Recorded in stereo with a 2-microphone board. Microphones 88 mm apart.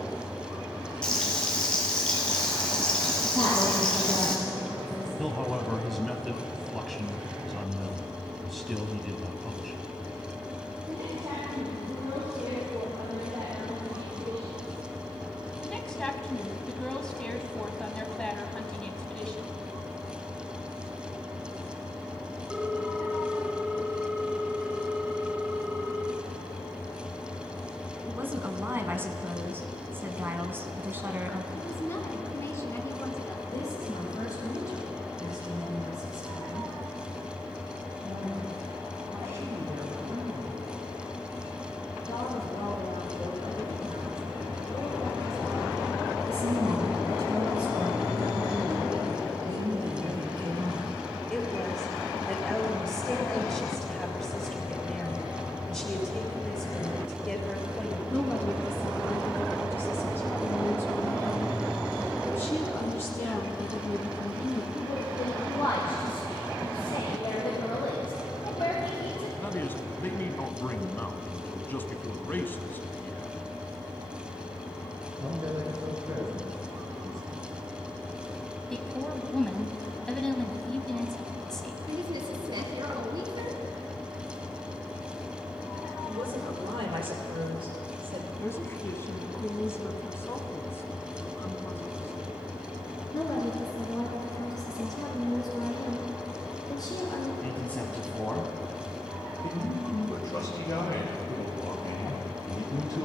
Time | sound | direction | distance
1.0 | frying | 10° left (ahead or behind) | 3.5 m
3.4 | a woman speaking | 10° left (ahead or behind) | 5 m
5.2 | a man speaking | centre (ahead or behind) | 1.0 m
10.9 | a woman speaking | 25° right (ahead or behind) | 7 m
15.6 | a woman speaking | 10° left (ahead or behind) | 1.4 m
22.5 | a ringtone | 15° right (ahead or behind) | 1.3 m
28.1 | a woman speaking | 25° right (ahead or behind) | 1.5 m
31.6 | a woman speaking | 30° left (ahead or behind) | 1.9 m
33.5 | a woman speaking | 35° left (ahead or behind) | 8 m
38.0 | a woman speaking | 25° right (ahead or behind) | 3 m
42.0 | a woman speaking | 35° left (ahead or behind) | 6.5 m
46.3 | a woman speaking | 45° right (ahead or behind) | 6 m
51.3 | a woman speaking | 10° left (ahead or behind) | 4 m
58.1 | a woman speaking | 25° left (ahead or behind) | 2.5 m
64.7 | a woman speaking | 60° left (ahead or behind) | 3.5 m
69.4 | a man speaking | 20° left (ahead or behind) | 1.1 m
75.2 | a man speaking | 35° right (ahead or behind) | 4 m
78.7 | a woman speaking | 5° left (ahead or behind) | 1.4 m
81.9 | a woman speaking | 45° right (ahead or behind) | 2 m
86.0 | a woman speaking | 60° right (ahead or behind) | 4 m
88.4 | a woman speaking | 25° left (ahead or behind) | 1.7 m
93.1 | a woman speaking | 40° left (ahead or behind) | 3 m
97.4 | a man speaking | 15° left (ahead or behind) | 1.8 m
99.4 | a man speaking | 35° left (ahead or behind) | 4.5 m